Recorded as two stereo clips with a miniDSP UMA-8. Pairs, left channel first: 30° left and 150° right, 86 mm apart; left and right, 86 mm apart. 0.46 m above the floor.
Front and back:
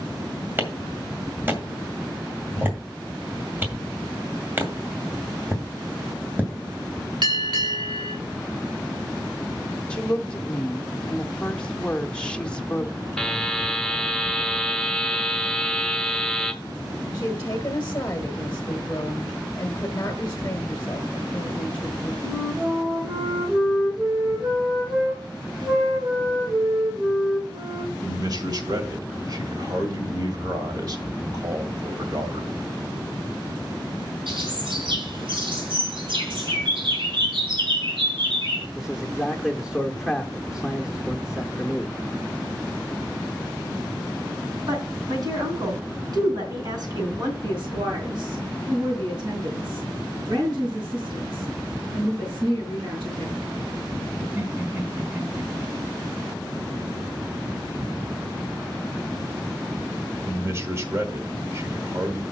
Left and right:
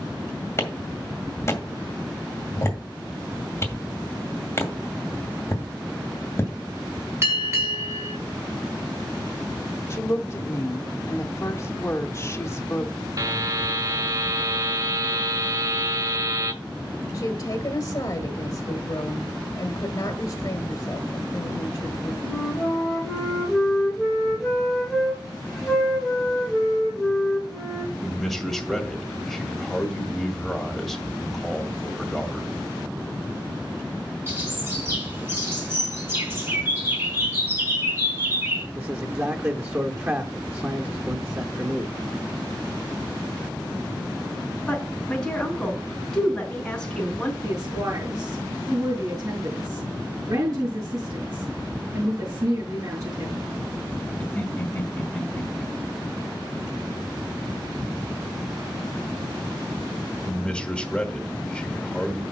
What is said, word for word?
She looked at me, and the first words she spoke. She had taken a side against Negro and could not restrain herself from giving into agreement. Mistress read it. She could hardly believe her eyes and called for her daughter. This is exactly the sort of trap that the scientist once set for me. But, my dear uncle, do let me ask you what the esquires, who were the attendants, ran to his assistance, and with a sneer remounted him. When Mistress read it, she could hardly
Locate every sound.
0.6 s a clap: 145° left, 2 m
7.2 s a bell: 140° right, 2.5 m
9.9 s a woman speaking: 95° left, 0.9 m
13.2 s a buzzer: 55° right, 1.3 m
17.1 s a woman speaking: 85° left, 1.2 m
22.2 s a flute: 175° right, 4 m
28.0 s a man speaking: straight behind, 2 m
34.3 s a bird: 150° right, 4.5 m
38.8 s a man speaking: 75° right, 0.8 m
44.7 s a woman speaking: 170° left, 4 m
47.4 s a woman speaking: 140° right, 4 m
54.2 s laughter: 155° left, 2 m
60.2 s a man speaking: 165° left, 1.5 m